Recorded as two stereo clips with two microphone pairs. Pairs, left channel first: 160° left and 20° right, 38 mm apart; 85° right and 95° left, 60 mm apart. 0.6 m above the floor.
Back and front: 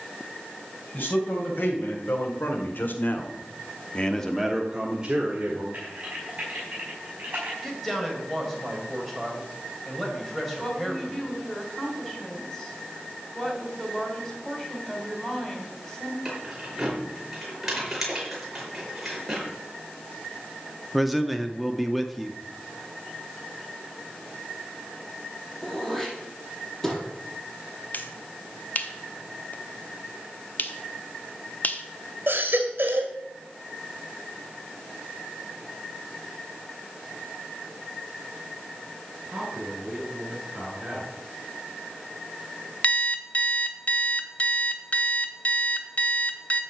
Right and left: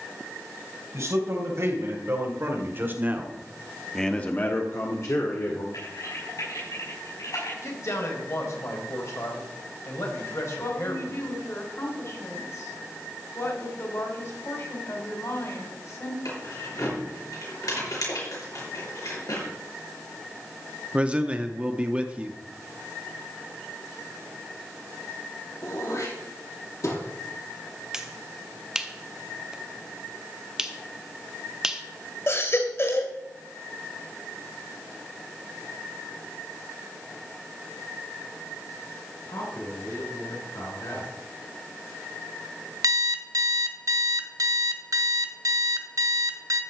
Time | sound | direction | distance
0.9 | a man speaking | 130° left | 4 m
5.7 | typing on a keyboard | 65° right | 5.5 m
7.6 | a man speaking | 115° right | 3.5 m
10.6 | a woman speaking | 120° right | 4 m
16.2 | keys jangling | 100° right | 6 m
20.9 | a man speaking | 70° left | 0.7 m
25.6 | throat clearing | 115° right | 3.5 m
27.9 | a finger snap | 170° left | 1.1 m
32.3 | a baby crying | 45° right | 1.9 m
39.2 | a man speaking | 75° right | 7.5 m
42.8 | an alarm clock | 110° left | 1.0 m